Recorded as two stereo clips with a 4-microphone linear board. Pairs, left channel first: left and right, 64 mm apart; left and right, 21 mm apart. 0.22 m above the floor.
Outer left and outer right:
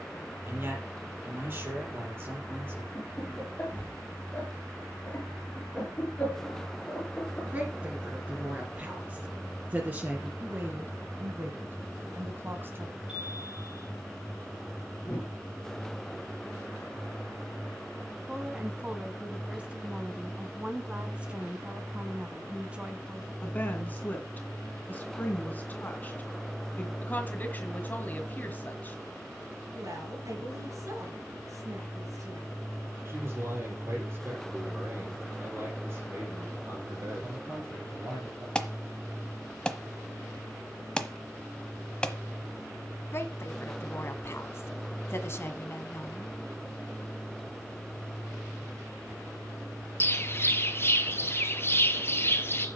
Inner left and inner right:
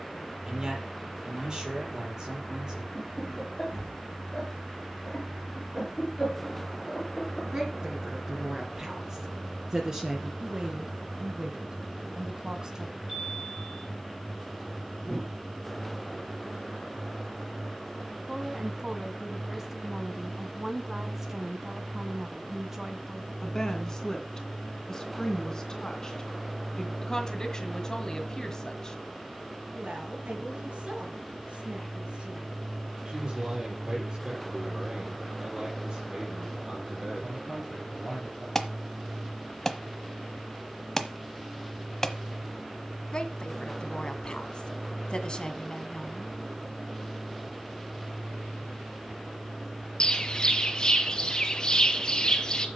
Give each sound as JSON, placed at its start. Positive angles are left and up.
{"t": 0.5, "sound": "a man speaking", "side_deg": -35, "distance_m": 6.5}
{"t": 2.9, "sound": "laughter", "side_deg": 25, "distance_m": 5.0}
{"t": 7.5, "sound": "a woman speaking", "side_deg": -30, "distance_m": 2.5}
{"t": 10.4, "sound": "a woman speaking", "side_deg": -35, "distance_m": 1.7}
{"t": 13.1, "sound": "a chime", "side_deg": -10, "distance_m": 4.5}
{"t": 15.0, "sound": "a whoosh", "side_deg": 35, "distance_m": 2.5}
{"t": 18.3, "sound": "a woman speaking", "side_deg": -20, "distance_m": 2.0}
{"t": 23.4, "sound": "a woman speaking", "side_deg": 25, "distance_m": 2.5}
{"t": 27.0, "sound": "a woman speaking", "side_deg": 30, "distance_m": 1.8}
{"t": 29.8, "sound": "a woman speaking", "side_deg": -65, "distance_m": 4.5}
{"t": 33.0, "sound": "a man speaking", "side_deg": -40, "distance_m": 6.0}
{"t": 37.2, "sound": "a man speaking", "side_deg": -45, "distance_m": 6.0}
{"t": 38.5, "sound": "an alarm", "side_deg": 15, "distance_m": 1.1}
{"t": 43.1, "sound": "a woman speaking", "side_deg": 45, "distance_m": 1.4}
{"t": 50.0, "sound": "a bird", "side_deg": 40, "distance_m": 1.2}